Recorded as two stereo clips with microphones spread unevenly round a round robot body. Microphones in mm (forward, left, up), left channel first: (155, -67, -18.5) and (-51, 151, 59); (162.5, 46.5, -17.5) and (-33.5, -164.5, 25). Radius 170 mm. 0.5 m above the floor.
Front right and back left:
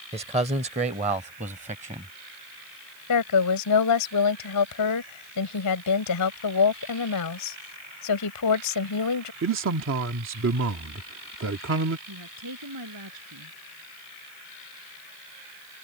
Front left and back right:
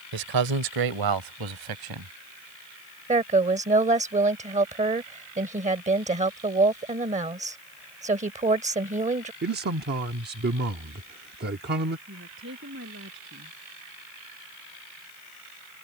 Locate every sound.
0.1 s a man speaking: 150° right; by 2.1 s 155° right
3.1 s a woman speaking: 65° right
9.4 s a man speaking: straight behind
12.1 s a woman speaking: 165° left